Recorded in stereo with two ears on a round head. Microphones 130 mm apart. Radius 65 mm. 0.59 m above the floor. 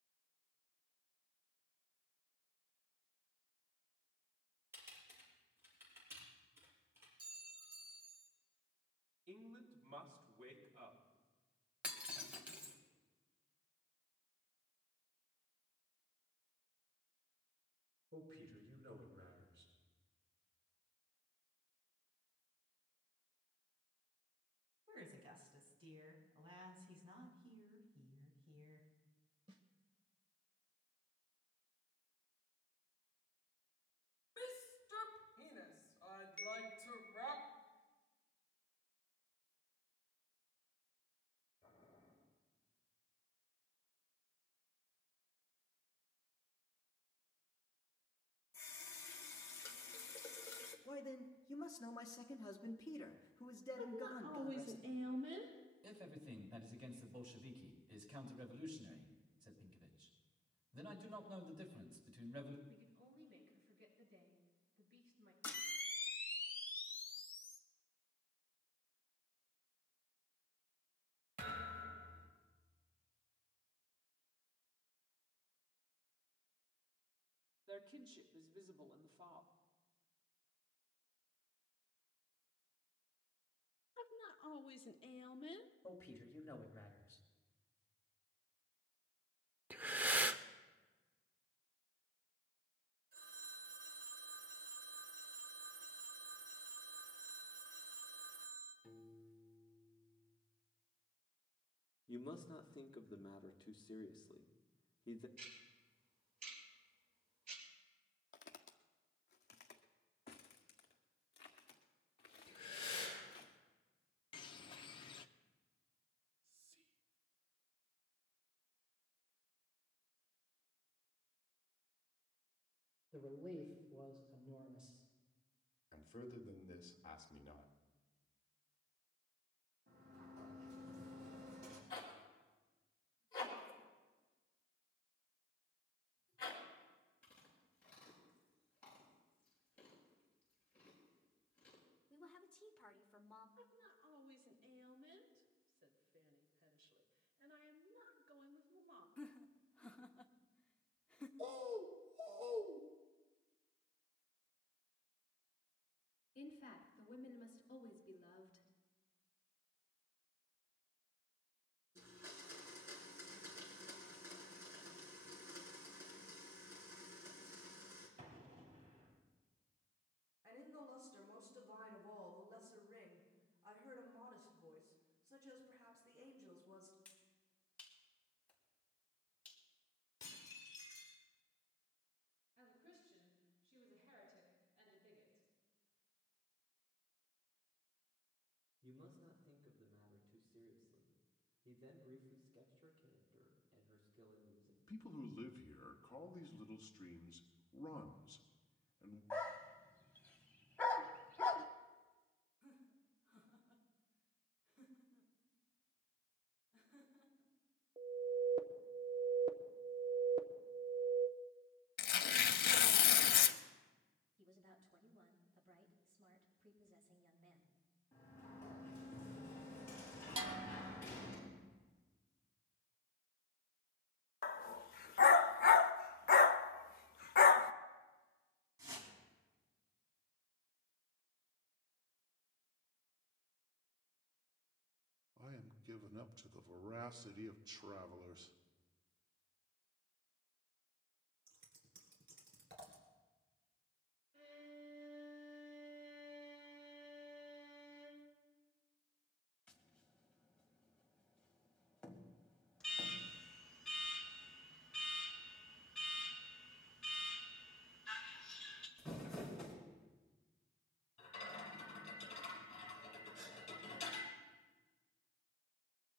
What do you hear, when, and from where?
4.7 s typing on a keyboard: 20° right (ahead or behind), 6.5 m
7.2 s a clink: 40° right (ahead or behind), 6.5 m
9.3 s a man speaking: 55° right (ahead or behind), 3 m
11.8 s breaking glass: 10° right (ahead or behind), 2.0 m
18.1 s a man speaking: 85° right, 5 m
24.9 s a woman speaking: 40° right (ahead or behind), 6 m
29.5 s a snare drum: 35° right (ahead or behind), 1.3 m
34.4 s a shout: 25° left (ahead or behind), 3 m
36.4 s a chime: 10° left (ahead or behind), 0.8 m
41.6 s boiling: 30° left (ahead or behind), 7 m
48.5 s a running tap: 20° left (ahead or behind), 1.5 m
50.9 s a man speaking: 25° left (ahead or behind), 1.2 m
53.8 s a woman speaking: 50° right (ahead or behind), 1.7 m
55.8 s a man speaking: 35° right (ahead or behind), 4.5 m
62.7 s a woman speaking: 80° right, 9.5 m
65.4 s a camera shutter: 15° left (ahead or behind), 1.3 m
71.4 s a thud: 65° right (ahead or behind), 4.5 m
77.7 s a woman speaking: 30° right (ahead or behind), 1.4 m
84.0 s a woman speaking: 40° left (ahead or behind), 0.8 m
85.8 s a man speaking: 20° left (ahead or behind), 1.4 m
89.7 s breathing: 10° right (ahead or behind), 0.6 m
93.1 s a phone ringing: 75° right (ahead or behind), 5.5 m
98.8 s a piano: 5° right (ahead or behind), 1.4 m
102.1 s a man speaking: 30° left (ahead or behind), 1.1 m
105.4 s ticking: 55° right (ahead or behind), 5 m
108.3 s footsteps: 60° left (ahead or behind), 1.0 m; by 113.5 s 35° left (ahead or behind), 3.5 m
112.5 s breathing: 35° left (ahead or behind), 9 m
114.3 s a bird: 35° left (ahead or behind), 0.6 m
116.4 s whispering: 40° right (ahead or behind), 0.8 m
123.1 s a man speaking: 5° right (ahead or behind), 2.5 m
125.9 s a man speaking: 45° left (ahead or behind), 1.9 m
129.9 s a sliding door: 80° right, 6.5 m
131.9 s a zipper: 30° left (ahead or behind), 4 m
137.2 s chewing: 10° left (ahead or behind), 8.5 m
142.1 s a woman speaking: 5° left (ahead or behind), 1.5 m
143.6 s a woman speaking: 70° right (ahead or behind), 2.5 m
149.2 s laughter: 10° left (ahead or behind), 0.9 m
151.4 s a bird: 45° right (ahead or behind), 1.7 m
156.3 s a woman speaking: 60° left (ahead or behind), 2 m
161.9 s a blender: 20° right (ahead or behind), 4 m
168.2 s an explosion: 50° right (ahead or behind), 3.5 m
170.4 s a woman speaking: 25° right (ahead or behind), 7.5 m
177.1 s a finger snap: 10° left (ahead or behind), 3 m
180.2 s dishes clattering: 25° left (ahead or behind), 9.5 m
182.6 s a woman speaking: 50° right (ahead or behind), 5.5 m
188.8 s a man speaking: 40° right (ahead or behind), 2.5 m
194.9 s a man speaking: 25° left (ahead or behind), 1.1 m
199.3 s a dog barking: 10° left (ahead or behind), 1.4 m
202.6 s laughter: 10° right (ahead or behind), 7.5 m
208.0 s an alarm: 30° right (ahead or behind), 0.7 m
212.0 s tearing paper: 70° left (ahead or behind), 0.7 m
214.4 s a woman speaking: 55° right (ahead or behind), 5.5 m
218.1 s a sliding door: 20° left (ahead or behind), 10 m
220.4 s a bell: 35° right (ahead or behind), 1.0 m
224.4 s a dog barking: 65° left (ahead or behind), 0.6 m
228.8 s a whoosh: 25° right (ahead or behind), 2.5 m
235.4 s a man speaking: 30° right (ahead or behind), 0.8 m
241.5 s scissors: 70° right (ahead or behind), 3.5 m
244.3 s a violin: 45° right (ahead or behind), 5.5 m
249.7 s tapping: 10° left (ahead or behind), 1.9 m
252.8 s an alarm: 5° left (ahead or behind), 2 m
259.0 s crumpling: 5° left (ahead or behind), 5.5 m
261.2 s a rattle: 45° left (ahead or behind), 5.5 m
263.3 s a gasp: 30° right (ahead or behind), 4 m